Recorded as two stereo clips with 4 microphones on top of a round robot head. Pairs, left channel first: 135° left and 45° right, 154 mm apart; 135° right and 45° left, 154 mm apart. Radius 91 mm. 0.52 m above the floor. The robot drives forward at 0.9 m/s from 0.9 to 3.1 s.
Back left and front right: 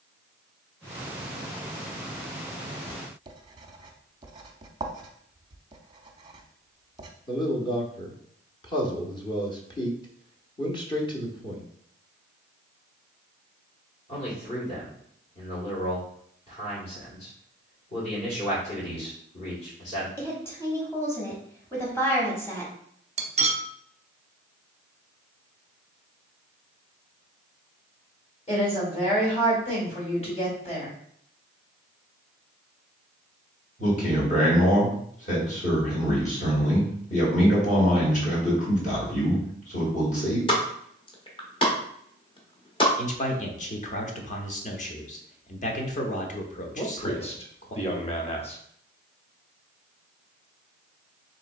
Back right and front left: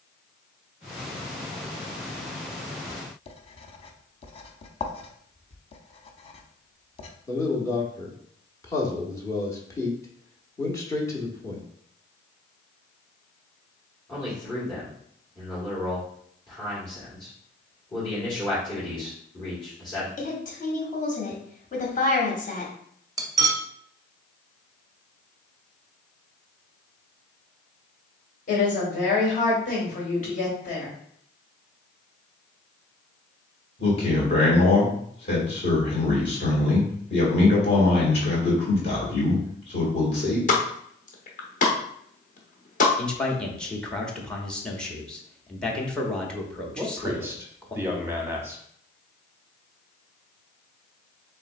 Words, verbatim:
The little doctor, puzzled as well as piqued, went straight to the point. It had tiny holes in it where the fire had sat. It is a very hard thing for you to get there. Look here, Brandmore, said Sir Henry sternly. We have made up our minds to have the truth out of you, so it will save... Inch by inch he crouched upon his snowshoes, and beckoned for Rod to approach. What slowly, priest? Quietly. The young man asked.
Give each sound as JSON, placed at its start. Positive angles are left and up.
{"t": 2.9, "sound": "writing", "azimuth_deg": -80, "distance_m": 0.7}
{"t": 7.3, "sound": "a man speaking", "azimuth_deg": 170, "distance_m": 1.0}
{"t": 14.1, "sound": "a man speaking", "azimuth_deg": 165, "distance_m": 2.0}
{"t": 20.2, "sound": "a woman speaking", "azimuth_deg": -150, "distance_m": 1.5}
{"t": 23.2, "sound": "cutlery clinking", "azimuth_deg": -15, "distance_m": 0.6}
{"t": 28.5, "sound": "a woman speaking", "azimuth_deg": -175, "distance_m": 2.5}
{"t": 33.8, "sound": "a man speaking", "azimuth_deg": 175, "distance_m": 2.5}
{"t": 40.5, "sound": "a pop", "azimuth_deg": -165, "distance_m": 1.0}
{"t": 43.0, "sound": "a man speaking", "azimuth_deg": 140, "distance_m": 0.9}
{"t": 46.8, "sound": "a man speaking", "azimuth_deg": 115, "distance_m": 1.2}